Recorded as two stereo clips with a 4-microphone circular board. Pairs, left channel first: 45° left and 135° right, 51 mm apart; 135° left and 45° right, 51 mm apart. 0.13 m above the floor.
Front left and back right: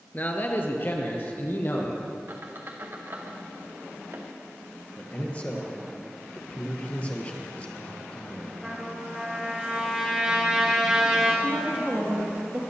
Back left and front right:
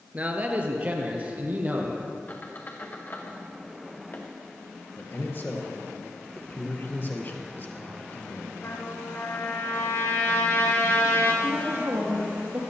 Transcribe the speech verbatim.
Now that isn't generous, and you know it. But in itself, pure sensation is odd and weird.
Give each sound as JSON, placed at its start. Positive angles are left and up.
{"t": 0.1, "sound": "a man speaking", "azimuth_deg": 5, "distance_m": 1.7}
{"t": 2.3, "sound": "a squeak", "azimuth_deg": -175, "distance_m": 2.5}
{"t": 5.0, "sound": "a man speaking", "azimuth_deg": 100, "distance_m": 2.5}
{"t": 8.6, "sound": "a trumpet", "azimuth_deg": 150, "distance_m": 5.0}
{"t": 11.4, "sound": "a woman speaking", "azimuth_deg": -80, "distance_m": 3.5}